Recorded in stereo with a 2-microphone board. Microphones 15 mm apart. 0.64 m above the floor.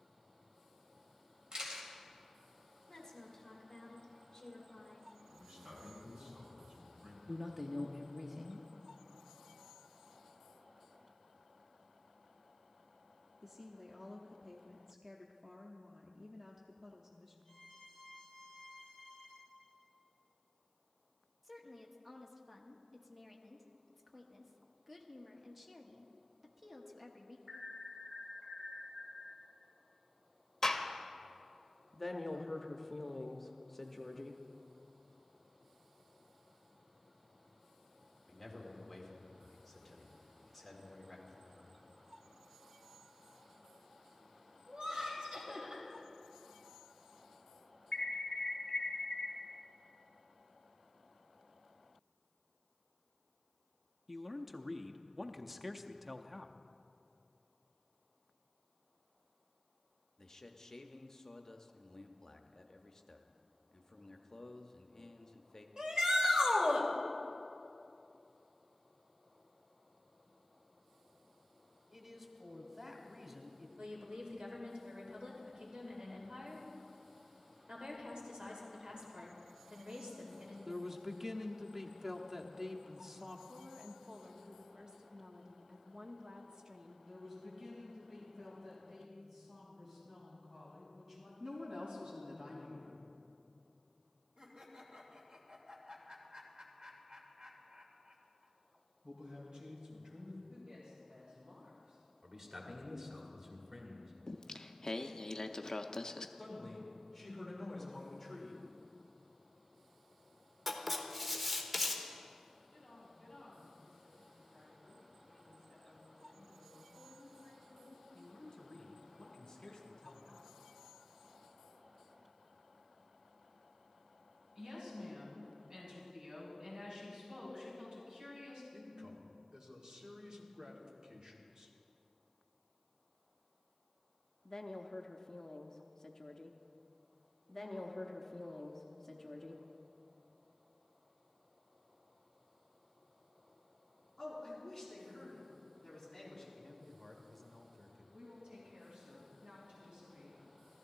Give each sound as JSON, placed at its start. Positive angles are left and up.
{"t": 1.5, "sound": "a camera shutter", "side_deg": -50, "distance_m": 2.5}
{"t": 2.9, "sound": "a woman speaking", "side_deg": 30, "distance_m": 2.0}
{"t": 5.3, "sound": "a man speaking", "side_deg": -60, "distance_m": 4.5}
{"t": 7.3, "sound": "a man speaking", "side_deg": -15, "distance_m": 0.9}
{"t": 13.4, "sound": "a woman speaking", "side_deg": -20, "distance_m": 0.9}
{"t": 17.4, "sound": "a violin", "side_deg": 40, "distance_m": 3.5}
{"t": 21.4, "sound": "a woman speaking", "side_deg": -15, "distance_m": 1.1}
{"t": 27.5, "sound": "an alarm", "side_deg": -20, "distance_m": 4.0}
{"t": 30.6, "sound": "a gunshot", "side_deg": 25, "distance_m": 0.8}
{"t": 31.9, "sound": "a woman speaking", "side_deg": 15, "distance_m": 0.8}
{"t": 38.3, "sound": "a man speaking", "side_deg": 0, "distance_m": 2.5}
{"t": 44.7, "sound": "laughter", "side_deg": -65, "distance_m": 3.0}
{"t": 47.9, "sound": "an alarm", "side_deg": 35, "distance_m": 2.5}
{"t": 54.1, "sound": "a man speaking", "side_deg": -10, "distance_m": 0.6}
{"t": 60.2, "sound": "a man speaking", "side_deg": 30, "distance_m": 0.8}
{"t": 65.8, "sound": "a shout", "side_deg": -55, "distance_m": 2.5}
{"t": 71.9, "sound": "a man speaking", "side_deg": -20, "distance_m": 1.9}
{"t": 73.8, "sound": "a woman speaking", "side_deg": -65, "distance_m": 2.5}
{"t": 80.7, "sound": "a man speaking", "side_deg": -25, "distance_m": 1.0}
{"t": 83.5, "sound": "a woman speaking", "side_deg": -45, "distance_m": 1.0}
{"t": 87.0, "sound": "a man speaking", "side_deg": -20, "distance_m": 4.5}
{"t": 91.4, "sound": "a woman speaking", "side_deg": -80, "distance_m": 3.5}
{"t": 94.4, "sound": "laughter", "side_deg": -60, "distance_m": 2.5}
{"t": 99.0, "sound": "a man speaking", "side_deg": -65, "distance_m": 5.0}
{"t": 100.5, "sound": "a woman speaking", "side_deg": -75, "distance_m": 2.5}
{"t": 102.2, "sound": "a man speaking", "side_deg": -30, "distance_m": 2.0}
{"t": 104.3, "sound": "singing", "side_deg": 35, "distance_m": 0.6}
{"t": 106.4, "sound": "a man speaking", "side_deg": 5, "distance_m": 2.5}
{"t": 110.7, "sound": "writing", "side_deg": -10, "distance_m": 1.2}
{"t": 112.7, "sound": "a woman speaking", "side_deg": 20, "distance_m": 5.5}
{"t": 118.1, "sound": "a man speaking", "side_deg": 40, "distance_m": 3.5}
{"t": 124.5, "sound": "a woman speaking", "side_deg": -55, "distance_m": 5.5}
{"t": 128.7, "sound": "a man speaking", "side_deg": -50, "distance_m": 1.9}
{"t": 134.4, "sound": "a woman speaking", "side_deg": 35, "distance_m": 0.6}
{"t": 137.5, "sound": "a woman speaking", "side_deg": 20, "distance_m": 1.0}
{"t": 144.2, "sound": "a man speaking", "side_deg": 10, "distance_m": 5.0}
{"t": 146.6, "sound": "a man speaking", "side_deg": 0, "distance_m": 1.2}
{"t": 148.1, "sound": "a woman speaking", "side_deg": -80, "distance_m": 3.5}